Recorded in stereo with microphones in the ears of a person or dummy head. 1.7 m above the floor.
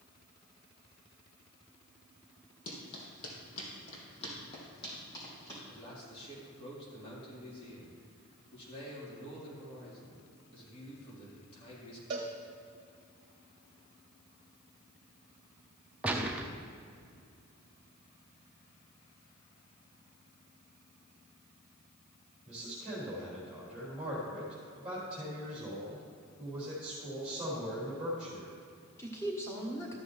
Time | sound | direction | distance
2.7 | running footsteps | 55° left (ahead or behind) | 3 m
5.7 | a man speaking | 35° left (ahead or behind) | 3.5 m
12.1 | a cowbell | 25° right (ahead or behind) | 1.1 m
16.0 | a gunshot | 5° right (ahead or behind) | 0.6 m
22.4 | a man speaking | 5° right (ahead or behind) | 3.5 m
29.0 | a man speaking | 15° left (ahead or behind) | 1.5 m